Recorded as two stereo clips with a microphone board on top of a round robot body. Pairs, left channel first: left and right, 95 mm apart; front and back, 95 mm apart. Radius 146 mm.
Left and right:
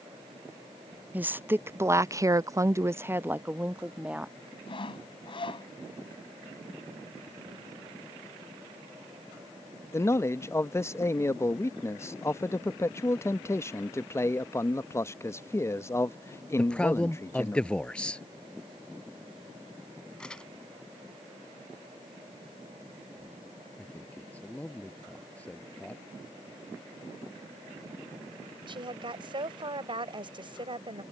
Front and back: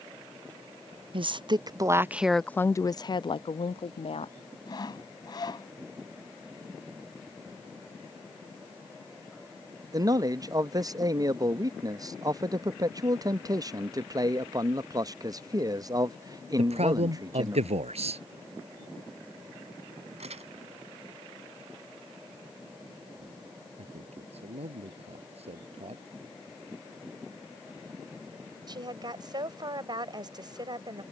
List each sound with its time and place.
1.1 s a woman speaking: 160° right; by 4.4 s 10° right
4.7 s sawing: 50° left
9.9 s a man speaking: 145° left
16.6 s a man speaking: 170° left
20.2 s crumpling: 170° left
23.8 s a man speaking: 165° left
28.7 s a woman speaking: 130° right